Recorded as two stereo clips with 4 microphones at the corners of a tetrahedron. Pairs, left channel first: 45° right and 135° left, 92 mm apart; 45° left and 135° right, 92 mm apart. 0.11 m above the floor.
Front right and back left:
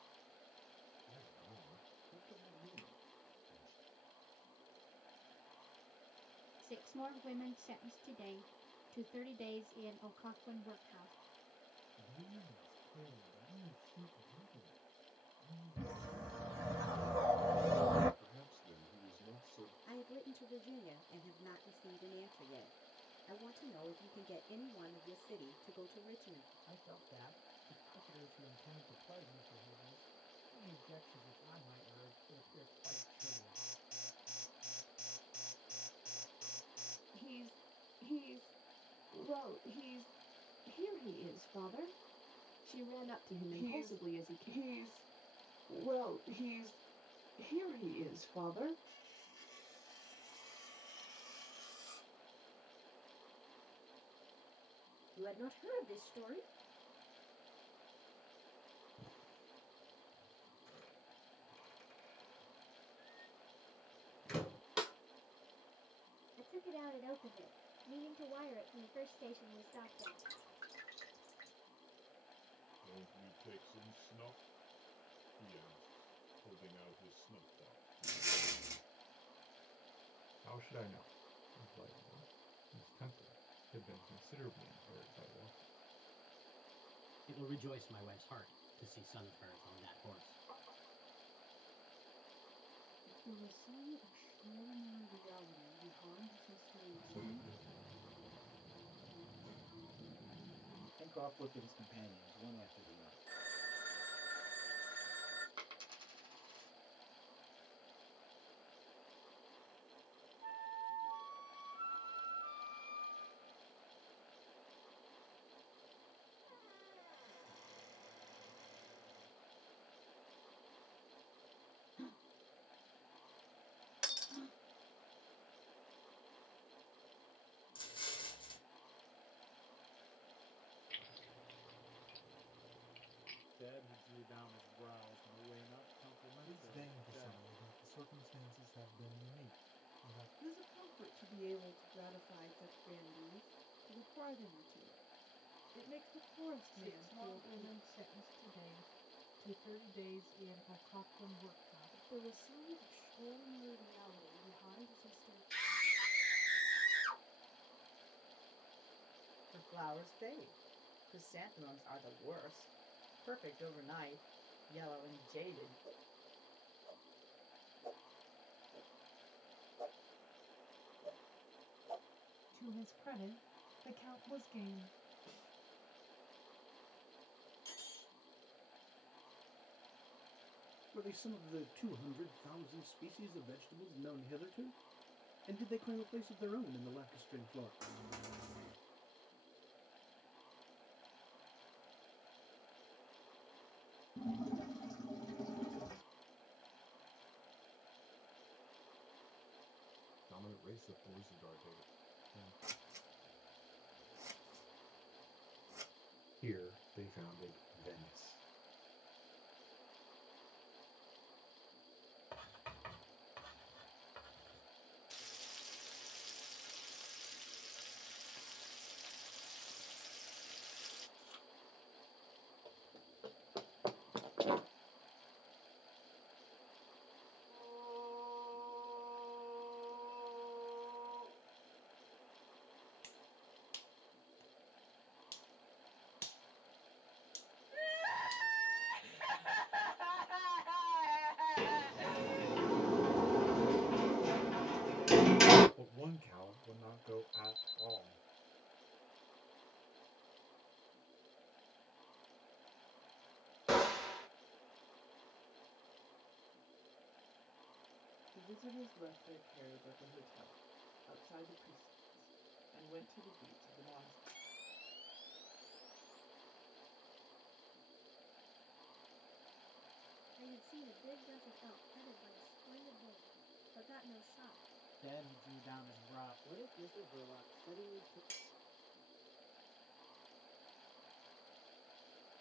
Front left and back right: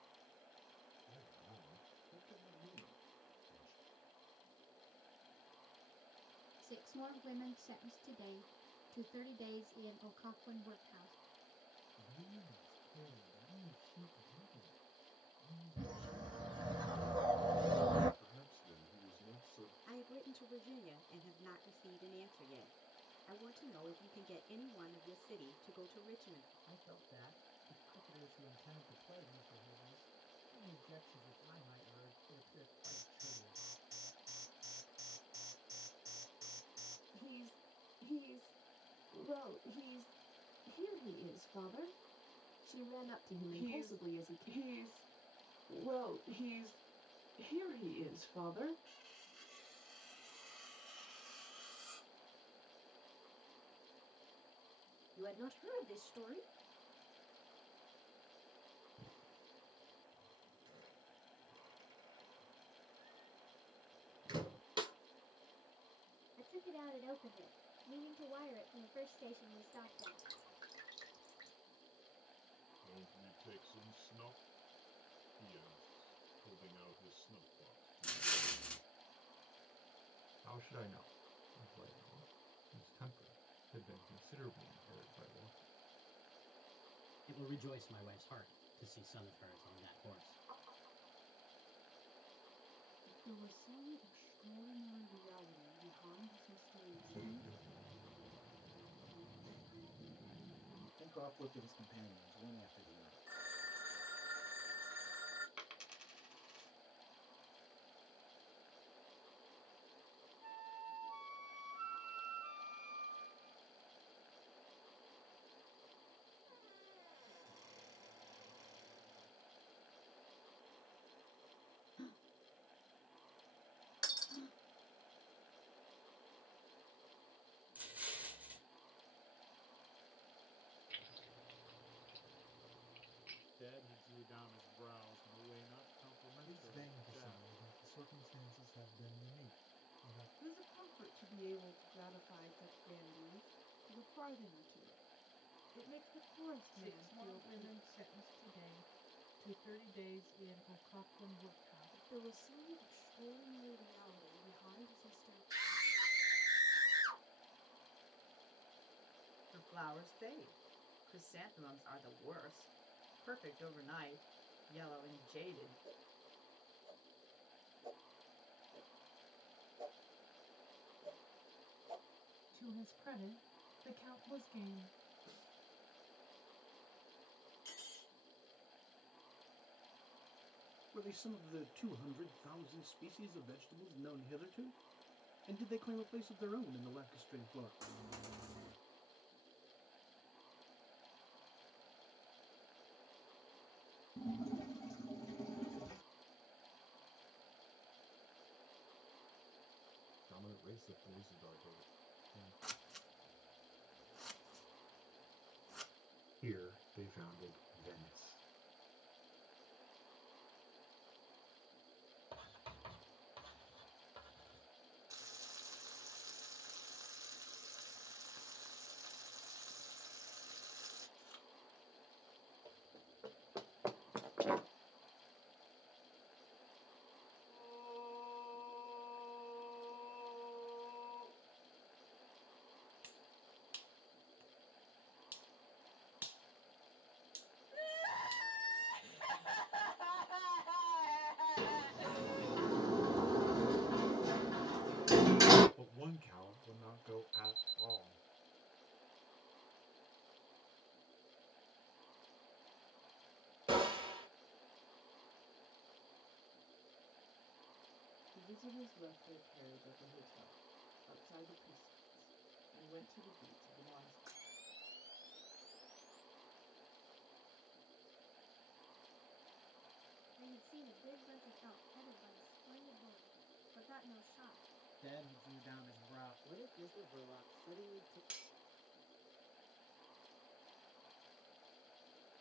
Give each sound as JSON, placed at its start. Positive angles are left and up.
{"t": 1.1, "sound": "a man speaking", "azimuth_deg": -80, "distance_m": 1.3}
{"t": 2.8, "sound": "a finger snap", "azimuth_deg": 85, "distance_m": 1.0}
{"t": 6.6, "sound": "a woman speaking", "azimuth_deg": -150, "distance_m": 1.5}
{"t": 12.0, "sound": "a man speaking", "azimuth_deg": 140, "distance_m": 1.7}
{"t": 15.8, "sound": "a whoosh", "azimuth_deg": -170, "distance_m": 1.4}
{"t": 18.2, "sound": "a man speaking", "azimuth_deg": 85, "distance_m": 1.6}
{"t": 19.9, "sound": "a woman speaking", "azimuth_deg": -30, "distance_m": 1.3}
{"t": 26.7, "sound": "a man speaking", "azimuth_deg": -170, "distance_m": 2.0}
{"t": 32.8, "sound": "an alarm", "azimuth_deg": -150, "distance_m": 2.5}
{"t": 37.1, "sound": "a woman speaking", "azimuth_deg": 25, "distance_m": 1.4}
{"t": 43.5, "sound": "a woman speaking", "azimuth_deg": 165, "distance_m": 2.0}
{"t": 48.9, "sound": "cutlery clinking", "azimuth_deg": -35, "distance_m": 1.1}
{"t": 55.2, "sound": "a woman speaking", "azimuth_deg": 140, "distance_m": 1.3}
{"t": 59.0, "sound": "a door slam", "azimuth_deg": -130, "distance_m": 1.8}
{"t": 64.8, "sound": "a snare drum", "azimuth_deg": -140, "distance_m": 1.4}
{"t": 66.4, "sound": "a woman speaking", "azimuth_deg": -165, "distance_m": 1.3}
{"t": 69.7, "sound": "dripping", "azimuth_deg": -175, "distance_m": 1.5}
{"t": 72.8, "sound": "a man speaking", "azimuth_deg": -75, "distance_m": 1.2}
{"t": 78.0, "sound": "an explosion", "azimuth_deg": 115, "distance_m": 0.7}
{"t": 80.4, "sound": "a man speaking", "azimuth_deg": -95, "distance_m": 1.2}
{"t": 87.3, "sound": "a man speaking", "azimuth_deg": 25, "distance_m": 1.7}
{"t": 90.5, "sound": "tapping", "azimuth_deg": -160, "distance_m": 0.8}
{"t": 93.1, "sound": "a woman speaking", "azimuth_deg": -175, "distance_m": 1.1}
{"t": 96.9, "sound": "a child speaking", "azimuth_deg": -175, "distance_m": 1.8}
{"t": 101.0, "sound": "a man speaking", "azimuth_deg": 65, "distance_m": 1.5}
{"t": 103.3, "sound": "a phone ringing", "azimuth_deg": -90, "distance_m": 1.1}
{"t": 105.6, "sound": "a dropped coin", "azimuth_deg": 145, "distance_m": 1.0}
{"t": 110.4, "sound": "a flute", "azimuth_deg": 140, "distance_m": 1.0}
{"t": 116.5, "sound": "a squeak", "azimuth_deg": 175, "distance_m": 1.7}
{"t": 122.0, "sound": "a gasp", "azimuth_deg": 30, "distance_m": 0.8}
{"t": 124.0, "sound": "breaking glass", "azimuth_deg": 55, "distance_m": 0.8}
{"t": 127.8, "sound": "an explosion", "azimuth_deg": -60, "distance_m": 0.6}
{"t": 130.9, "sound": "keys jangling", "azimuth_deg": -95, "distance_m": 0.9}
{"t": 133.6, "sound": "a man speaking", "azimuth_deg": -35, "distance_m": 1.2}
{"t": 136.4, "sound": "a man speaking", "azimuth_deg": 55, "distance_m": 2.0}
{"t": 140.4, "sound": "a woman speaking", "azimuth_deg": 75, "distance_m": 1.1}
{"t": 146.7, "sound": "a woman speaking", "azimuth_deg": -5, "distance_m": 1.9}
{"t": 151.9, "sound": "a woman speaking", "azimuth_deg": 65, "distance_m": 1.5}
{"t": 155.5, "sound": "a scream", "azimuth_deg": -125, "distance_m": 2.0}
{"t": 159.5, "sound": "a woman speaking", "azimuth_deg": 150, "distance_m": 1.3}
{"t": 165.8, "sound": "a whoosh", "azimuth_deg": -175, "distance_m": 0.6}
{"t": 172.5, "sound": "a woman speaking", "azimuth_deg": -95, "distance_m": 1.3}
{"t": 175.3, "sound": "a snare drum", "azimuth_deg": -140, "distance_m": 1.9}
{"t": 177.7, "sound": "cutlery clinking", "azimuth_deg": 0, "distance_m": 1.2}
{"t": 180.9, "sound": "a man speaking", "azimuth_deg": 160, "distance_m": 1.1}
{"t": 187.8, "sound": "a dropped coin", "azimuth_deg": 175, "distance_m": 1.3}
{"t": 194.2, "sound": "a splash", "azimuth_deg": 0, "distance_m": 1.5}
{"t": 200.3, "sound": "a man speaking", "azimuth_deg": -130, "distance_m": 2.0}
{"t": 202.6, "sound": "scissors", "azimuth_deg": 130, "distance_m": 0.6}
{"t": 206.4, "sound": "a man speaking", "azimuth_deg": -85, "distance_m": 1.1}
{"t": 212.3, "sound": "writing", "azimuth_deg": -145, "distance_m": 1.4}
{"t": 215.1, "sound": "frying", "azimuth_deg": -135, "distance_m": 0.6}
{"t": 221.2, "sound": "chewing", "azimuth_deg": 65, "distance_m": 1.8}
{"t": 222.7, "sound": "running footsteps", "azimuth_deg": 175, "distance_m": 1.5}
{"t": 227.5, "sound": "singing", "azimuth_deg": 150, "distance_m": 1.0}
{"t": 233.0, "sound": "a finger snap", "azimuth_deg": -90, "distance_m": 1.3}
{"t": 237.7, "sound": "crying", "azimuth_deg": 55, "distance_m": 1.5}
{"t": 241.6, "sound": "a sliding door", "azimuth_deg": -140, "distance_m": 1.2}
{"t": 245.8, "sound": "a man speaking", "azimuth_deg": 155, "distance_m": 1.5}
{"t": 247.3, "sound": "an alarm", "azimuth_deg": -155, "distance_m": 0.8}
{"t": 253.7, "sound": "a gunshot", "azimuth_deg": -135, "distance_m": 1.1}
{"t": 258.3, "sound": "a woman speaking", "azimuth_deg": -145, "distance_m": 1.4}
{"t": 264.3, "sound": "a camera shutter", "azimuth_deg": -105, "distance_m": 0.9}
{"t": 270.4, "sound": "a woman speaking", "azimuth_deg": -160, "distance_m": 1.1}
{"t": 275.0, "sound": "a man speaking", "azimuth_deg": 0, "distance_m": 2.0}
{"t": 276.4, "sound": "a man speaking", "azimuth_deg": -165, "distance_m": 1.7}
{"t": 278.3, "sound": "cutlery clinking", "azimuth_deg": -70, "distance_m": 0.8}